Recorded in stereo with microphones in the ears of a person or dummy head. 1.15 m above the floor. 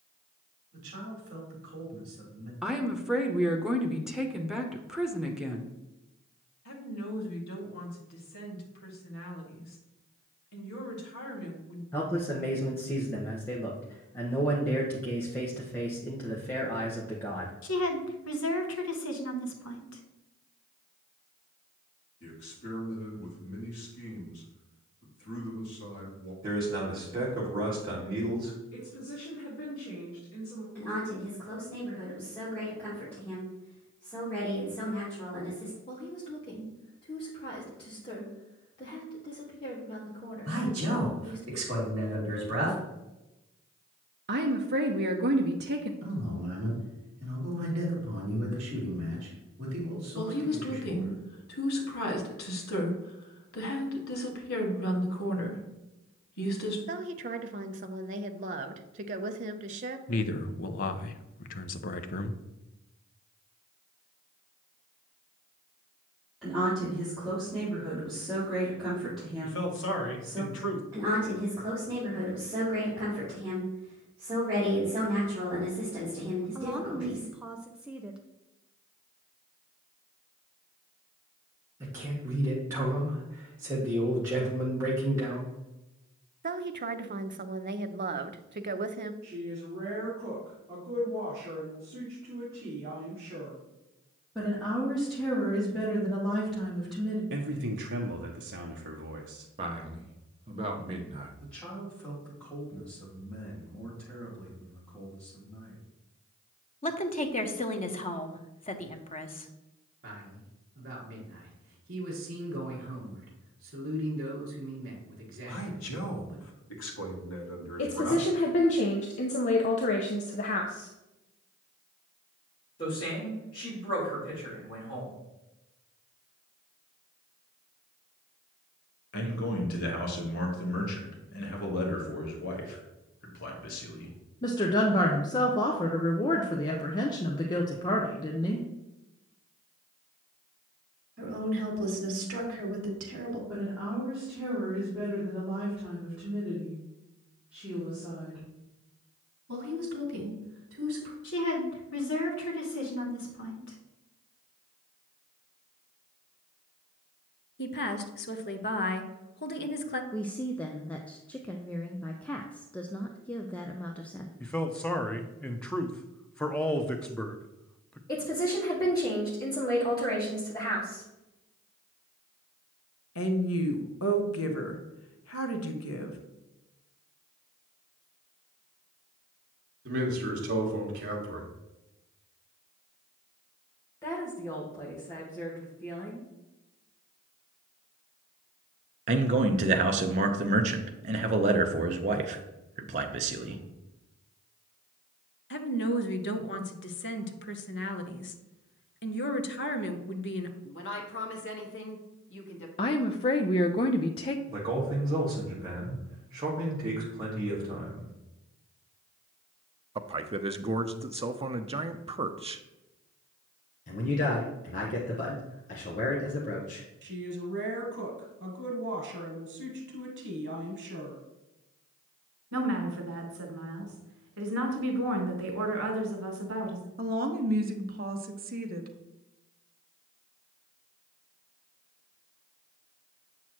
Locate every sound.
0.7 s a man speaking: 50° right (ahead or behind), 3.5 m
2.6 s a woman speaking: centre (ahead or behind), 0.8 m
6.7 s a woman speaking: 65° left (ahead or behind), 1.8 m
11.9 s a man speaking: 15° left (ahead or behind), 1.4 m
17.6 s a woman speaking: 85° left, 1.1 m
22.2 s a man speaking: 45° left (ahead or behind), 3 m
26.4 s a man speaking: 30° right (ahead or behind), 2.5 m
28.7 s a woman speaking: 60° left (ahead or behind), 2.5 m
30.8 s a woman speaking: 10° left (ahead or behind), 3 m
35.9 s a woman speaking: 35° left (ahead or behind), 1.8 m
40.5 s a man speaking: 40° right (ahead or behind), 3 m
44.3 s a woman speaking: 50° right (ahead or behind), 0.5 m
46.0 s a man speaking: 45° right (ahead or behind), 3 m
50.1 s a woman speaking: 65° left (ahead or behind), 1.5 m
56.9 s a woman speaking: 40° right (ahead or behind), 0.6 m
60.1 s a man speaking: 50° left (ahead or behind), 0.6 m
66.4 s a woman speaking: centre (ahead or behind), 3.5 m
69.4 s a man speaking: 80° left, 1.4 m
70.9 s a woman speaking: 15° right (ahead or behind), 3 m
76.5 s a woman speaking: 10° right (ahead or behind), 0.7 m
81.8 s a man speaking: 15° right (ahead or behind), 1.9 m
86.4 s a woman speaking: 40° right (ahead or behind), 0.5 m
89.2 s a woman speaking: 35° right (ahead or behind), 2 m
94.3 s a woman speaking: centre (ahead or behind), 2.5 m
97.3 s a man speaking: 60° right (ahead or behind), 0.5 m
99.6 s a man speaking: 30° right (ahead or behind), 0.9 m
101.4 s a man speaking: 10° left (ahead or behind), 3 m
106.8 s a woman speaking: 30° left (ahead or behind), 0.9 m
110.0 s a man speaking: 50° right (ahead or behind), 1.5 m
115.5 s a man speaking: 85° left, 1.6 m
117.8 s a woman speaking: 50° left (ahead or behind), 0.6 m
122.8 s a man speaking: 35° left (ahead or behind), 4 m
129.1 s a man speaking: 60° left (ahead or behind), 1.3 m
134.4 s a woman speaking: 20° left (ahead or behind), 0.7 m
141.2 s a woman speaking: 55° right (ahead or behind), 2 m
143.5 s a woman speaking: 10° right (ahead or behind), 2.5 m
149.5 s a woman speaking: 60° right (ahead or behind), 2.5 m
151.2 s a woman speaking: 70° left (ahead or behind), 2 m
157.6 s a woman speaking: 45° left (ahead or behind), 0.7 m
160.1 s a woman speaking: 10° left (ahead or behind), 0.6 m
164.4 s a man speaking: 5° left (ahead or behind), 0.7 m
168.1 s a woman speaking: 25° left (ahead or behind), 2.0 m
173.2 s a woman speaking: 75° left (ahead or behind), 0.8 m
179.8 s a man speaking: 55° right (ahead or behind), 1.8 m
184.0 s a woman speaking: 20° left (ahead or behind), 1.7 m
189.1 s a man speaking: 40° right (ahead or behind), 0.7 m
195.5 s a woman speaking: 55° left (ahead or behind), 0.7 m
200.6 s a woman speaking: 55° left (ahead or behind), 1.3 m
202.8 s a woman speaking: 35° left (ahead or behind), 0.5 m
204.5 s a man speaking: 20° right (ahead or behind), 1.8 m
209.9 s a man speaking: 20° right (ahead or behind), 0.5 m
213.9 s a man speaking: 40° left (ahead or behind), 1.0 m
217.0 s a woman speaking: 60° right (ahead or behind), 1.1 m
222.5 s a woman speaking: 90° right, 0.9 m
227.0 s a woman speaking: 40° right (ahead or behind), 0.7 m